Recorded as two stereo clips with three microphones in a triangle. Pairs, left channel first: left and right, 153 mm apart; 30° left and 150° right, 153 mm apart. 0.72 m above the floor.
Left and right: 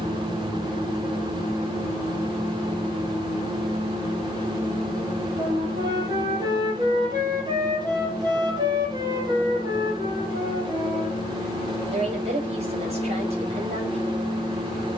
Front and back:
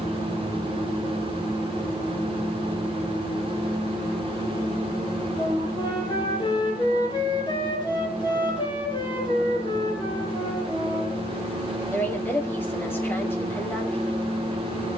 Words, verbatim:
There ain't a bit of use in us trying to depend on me.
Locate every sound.
5.4 s a flute: 30° right, 6 m
11.9 s a woman speaking: 45° right, 5 m